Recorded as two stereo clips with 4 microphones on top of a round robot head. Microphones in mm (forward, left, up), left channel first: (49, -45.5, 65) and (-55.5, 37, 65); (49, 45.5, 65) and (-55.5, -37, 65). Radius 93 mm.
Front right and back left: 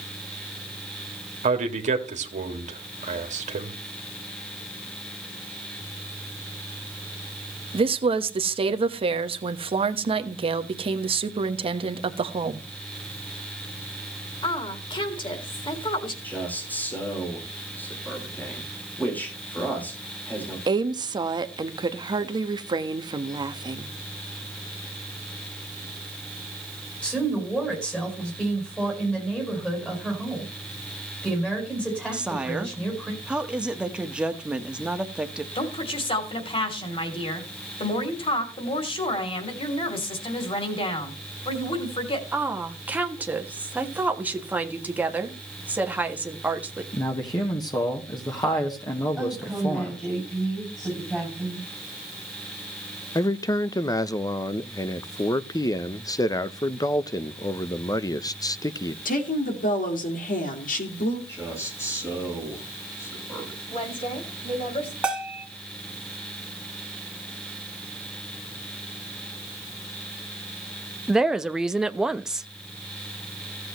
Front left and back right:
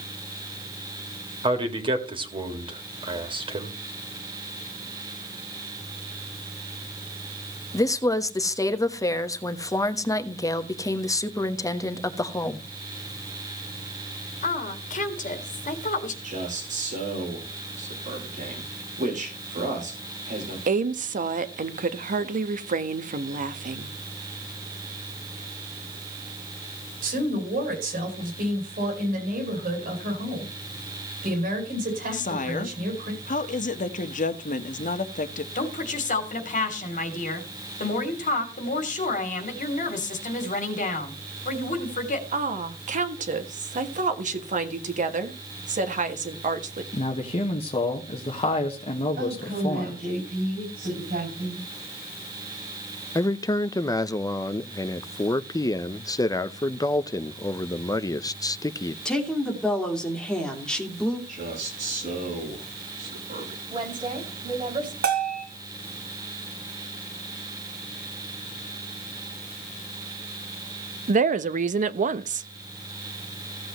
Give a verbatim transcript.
How did he get this wound? I asked him. This was the state of affairs when Florence Nightingale became the superintendent of the home. Ah, Countess, I thought we... Just so, said Barbicane, which, for us, has no... Ames saw it and could hardly refrain from laughing. Soon the war itself was being fought in the neighborhood of her home. The Americans attacked Sire, the British near Prince. How is it that your judgment is not effective? Don't put yourself in a passion, my dear. The more you talk, the more sure I am that your nervous system is running down. Or you wouldn't forget... Ah, Countess, I thought we should find you together, said Hyacinth archly. Now the human soul is the highest and noblest of forms. I returned to Mazalan and at four p m set out for Dalton over the muddiest, stickiest. Taking the bellows in hand, she blew... Just so. Wednesday, November... There is a reason at once.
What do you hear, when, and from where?
1.4 s a man speaking: 170° left, 2.0 m
7.7 s a woman speaking: 100° left, 1.2 m
14.4 s a woman speaking: 15° left, 2.5 m
16.2 s a man speaking: 115° right, 4 m
20.7 s a woman speaking: 160° right, 1.1 m
27.0 s a woman speaking: 120° right, 8.5 m
32.1 s a woman speaking: 60° left, 1.3 m
35.5 s a woman speaking: 10° left, 3 m
42.3 s a woman speaking: 140° right, 1.9 m
46.9 s a man speaking: 10° left, 1.4 m
49.2 s a woman speaking: 130° right, 6.5 m
53.1 s a man speaking: straight ahead, 0.7 m
59.0 s a woman speaking: 45° right, 3 m
61.3 s a man speaking: 110° right, 9.5 m
63.7 s a woman speaking: 85° right, 6 m
65.0 s a bell: 135° right, 3 m
71.1 s a woman speaking: 135° right, 0.8 m